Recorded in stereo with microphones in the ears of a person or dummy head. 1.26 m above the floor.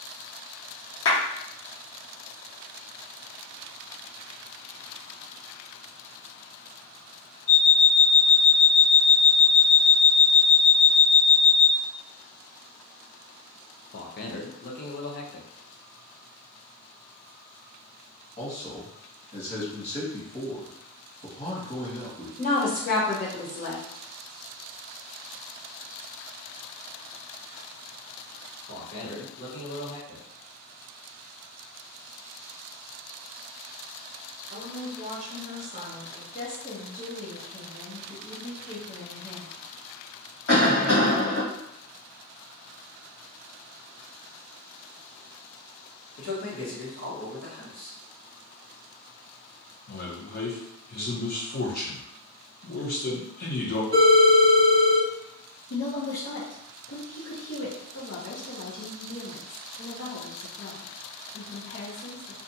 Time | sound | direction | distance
1.1 | a clap | 75° left (ahead or behind) | 1.1 m
7.5 | an alarm clock | 30° left (ahead or behind) | 1.1 m
13.9 | a man speaking | 35° left (ahead or behind) | 0.5 m
18.4 | a man speaking | 40° left (ahead or behind) | 1.2 m
22.4 | a woman speaking | 40° left (ahead or behind) | 1.2 m
28.7 | a man speaking | 55° left (ahead or behind) | 1.2 m
34.5 | a woman speaking | 35° right (ahead or behind) | 0.8 m
36.3 | a woman speaking | 45° left (ahead or behind) | 1.2 m
40.5 | a cough | 55° left (ahead or behind) | 1.6 m
46.2 | a man speaking | 65° left (ahead or behind) | 1.2 m
49.9 | a man speaking | 45° left (ahead or behind) | 0.9 m
53.9 | a phone ringing | 10° right (ahead or behind) | 1.3 m
55.7 | a woman speaking | 90° left | 0.9 m
57.9 | a woman speaking | 60° left (ahead or behind) | 0.7 m